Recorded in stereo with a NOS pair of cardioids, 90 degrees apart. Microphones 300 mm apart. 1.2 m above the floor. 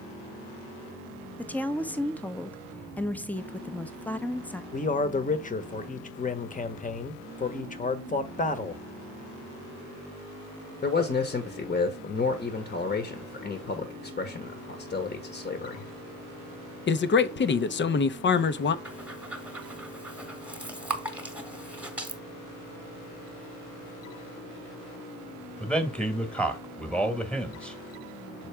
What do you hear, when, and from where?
1.4 s a woman speaking: 5° left, 0.8 m
4.7 s a man speaking: 25° left, 1.2 m
10.8 s a man speaking: 30° left, 1.2 m
16.9 s a man speaking: 35° left, 0.7 m
18.9 s breathing: 5° right, 1.6 m
25.6 s a man speaking: 5° left, 1.4 m